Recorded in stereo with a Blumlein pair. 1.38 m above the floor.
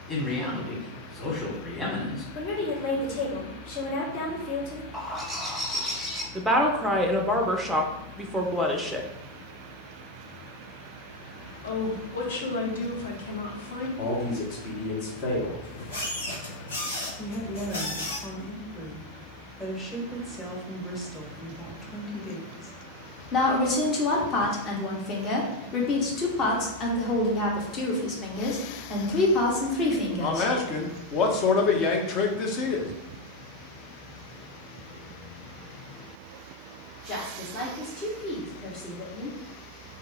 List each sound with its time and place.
0.1 s a man speaking: 15° left, 1.9 m
2.4 s a woman speaking: 45° left, 1.4 m
4.9 s a bird: 5° right, 0.8 m
6.3 s a woman speaking: 5° right, 0.5 m
11.6 s a woman speaking: 65° left, 0.7 m
14.0 s a man speaking: 45° left, 1.3 m
15.6 s a squeak: 70° left, 1.0 m
17.2 s a woman speaking: 10° left, 1.0 m
23.3 s a woman speaking: 30° left, 1.0 m
30.2 s a man speaking: 35° left, 0.7 m
37.0 s a woman speaking: 35° left, 1.1 m